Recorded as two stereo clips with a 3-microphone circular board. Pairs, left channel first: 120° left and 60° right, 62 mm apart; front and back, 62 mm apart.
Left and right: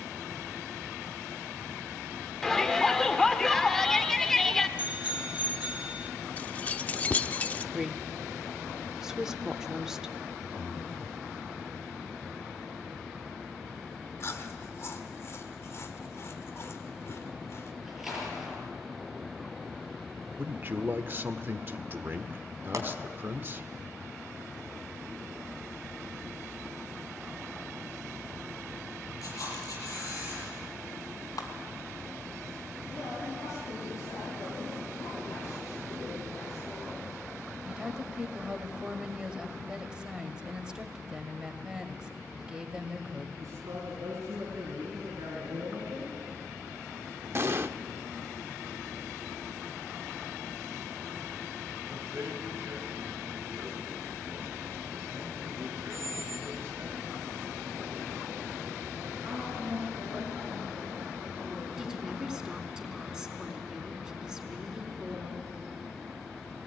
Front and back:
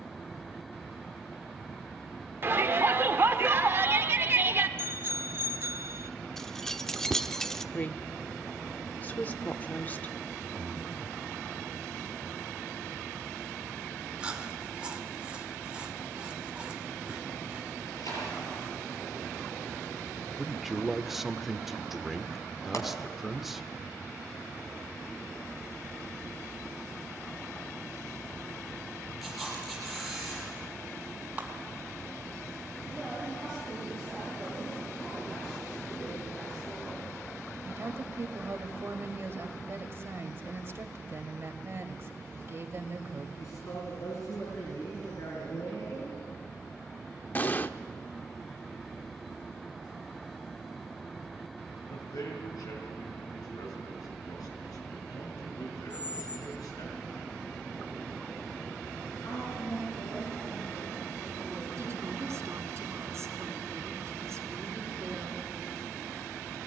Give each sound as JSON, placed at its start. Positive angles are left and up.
{"t": 2.4, "sound": "a shout", "azimuth_deg": -160, "distance_m": 1.2}
{"t": 4.8, "sound": "a bicycle bell", "azimuth_deg": -130, "distance_m": 2.5}
{"t": 6.4, "sound": "keys jangling", "azimuth_deg": 75, "distance_m": 0.6}
{"t": 7.7, "sound": "a woman speaking", "azimuth_deg": 10, "distance_m": 0.7}
{"t": 10.6, "sound": "breathing", "azimuth_deg": 140, "distance_m": 1.7}
{"t": 14.2, "sound": "chewing", "azimuth_deg": 115, "distance_m": 1.7}
{"t": 17.8, "sound": "a splash", "azimuth_deg": 25, "distance_m": 7.5}
{"t": 20.4, "sound": "a man speaking", "azimuth_deg": -95, "distance_m": 1.1}
{"t": 22.7, "sound": "a pop", "azimuth_deg": -25, "distance_m": 3.0}
{"t": 29.2, "sound": "a camera shutter", "azimuth_deg": 85, "distance_m": 8.5}
{"t": 31.4, "sound": "a clap", "azimuth_deg": 110, "distance_m": 3.0}
{"t": 32.9, "sound": "a woman speaking", "azimuth_deg": 85, "distance_m": 7.5}
{"t": 37.6, "sound": "a woman speaking", "azimuth_deg": -135, "distance_m": 2.0}
{"t": 43.4, "sound": "a man speaking", "azimuth_deg": -30, "distance_m": 6.5}
{"t": 47.4, "sound": "an explosion", "azimuth_deg": -45, "distance_m": 0.6}
{"t": 51.9, "sound": "a man speaking", "azimuth_deg": -10, "distance_m": 6.5}
{"t": 55.9, "sound": "a squeak", "azimuth_deg": 0, "distance_m": 1.3}
{"t": 59.2, "sound": "a woman speaking", "azimuth_deg": -10, "distance_m": 8.5}
{"t": 61.8, "sound": "a woman speaking", "azimuth_deg": -140, "distance_m": 4.0}